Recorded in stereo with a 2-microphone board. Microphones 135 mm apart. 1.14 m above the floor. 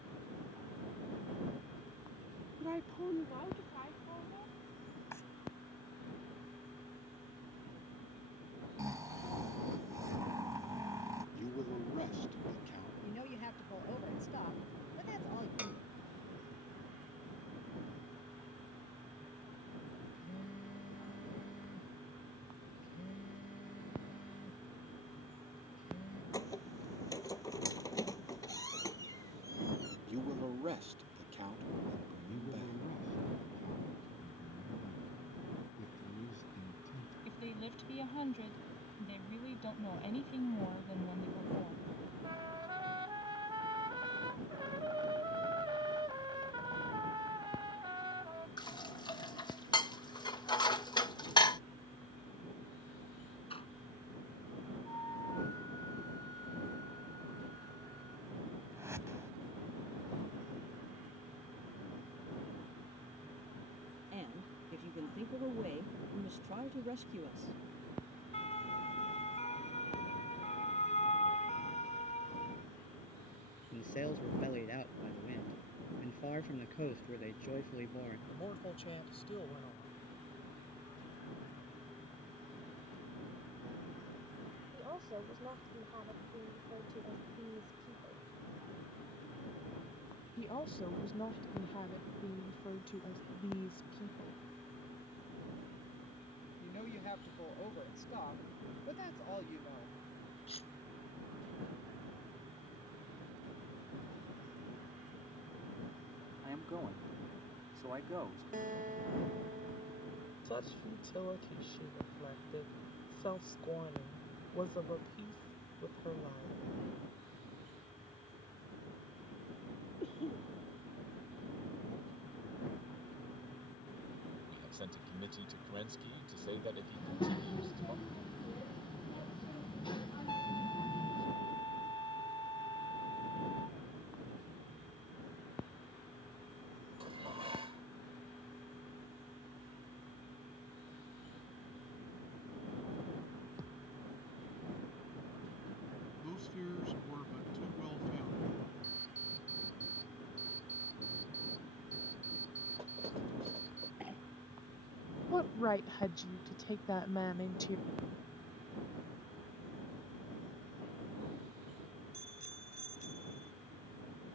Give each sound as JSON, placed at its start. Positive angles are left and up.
{"t": 2.6, "sound": "a woman speaking", "side_deg": -30}
{"t": 5.1, "sound": "a drawer", "side_deg": 20}
{"t": 8.8, "sound": "snoring", "side_deg": -25}
{"t": 11.3, "sound": "a man speaking", "side_deg": 65}
{"t": 13.0, "sound": "a woman speaking", "side_deg": 65}
{"t": 15.6, "sound": "a cowbell", "side_deg": -10}
{"t": 20.1, "sound": "a phone buzzing", "side_deg": 80}
{"t": 26.3, "sound": "a squeak", "side_deg": 25}
{"t": 30.1, "sound": "a man speaking", "side_deg": -45}
{"t": 32.2, "sound": "a man speaking", "side_deg": 65}
{"t": 37.2, "sound": "a woman speaking", "side_deg": 50}
{"t": 42.2, "sound": "a trumpet", "side_deg": -35}
{"t": 48.6, "sound": "dishes clattering", "side_deg": 35}
{"t": 53.5, "sound": "a door slam", "side_deg": 45}
{"t": 54.9, "sound": "a flute", "side_deg": 30}
{"t": 58.7, "sound": "a whoosh", "side_deg": -20}
{"t": 64.1, "sound": "a woman speaking", "side_deg": -60}
{"t": 68.3, "sound": "a siren", "side_deg": 50}
{"t": 73.7, "sound": "a man speaking", "side_deg": 75}
{"t": 78.3, "sound": "a man speaking", "side_deg": 45}
{"t": 84.7, "sound": "a woman speaking", "side_deg": -30}
{"t": 90.4, "sound": "a woman speaking", "side_deg": 40}
{"t": 96.6, "sound": "a woman speaking", "side_deg": 65}
{"t": 100.5, "sound": "cutlery clinking", "side_deg": 50}
{"t": 106.4, "sound": "a man speaking", "side_deg": -25}
{"t": 108.5, "sound": "a guitar", "side_deg": -80}
{"t": 110.5, "sound": "a woman speaking", "side_deg": 40}
{"t": 120.0, "sound": "a cough", "side_deg": 55}
{"t": 124.5, "sound": "a man speaking", "side_deg": -40}
{"t": 127.0, "sound": "a child speaking", "side_deg": 35}
{"t": 130.3, "sound": "a trumpet", "side_deg": 35}
{"t": 137.0, "sound": "dishes clattering", "side_deg": -40}
{"t": 143.6, "sound": "a thud", "side_deg": -25}
{"t": 146.2, "sound": "a man speaking", "side_deg": 5}
{"t": 148.8, "sound": "an alarm clock", "side_deg": -45}
{"t": 154.0, "sound": "a clink", "side_deg": -10}
{"t": 155.3, "sound": "a woman speaking", "side_deg": 30}
{"t": 162.1, "sound": "a bicycle bell", "side_deg": 70}